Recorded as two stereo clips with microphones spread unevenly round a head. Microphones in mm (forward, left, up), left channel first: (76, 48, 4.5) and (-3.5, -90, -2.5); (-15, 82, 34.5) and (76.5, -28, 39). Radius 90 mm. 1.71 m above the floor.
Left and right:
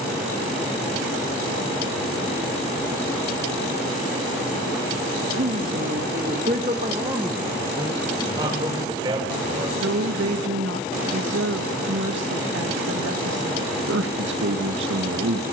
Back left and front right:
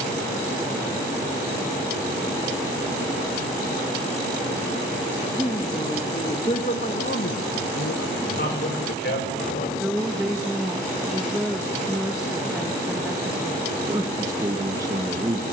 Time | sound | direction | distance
5.2 | a man speaking | 155° right | 3 m
8.2 | a man speaking | 170° left | 7 m
9.8 | a woman speaking | 135° right | 2 m
13.9 | a man speaking | 120° right | 2 m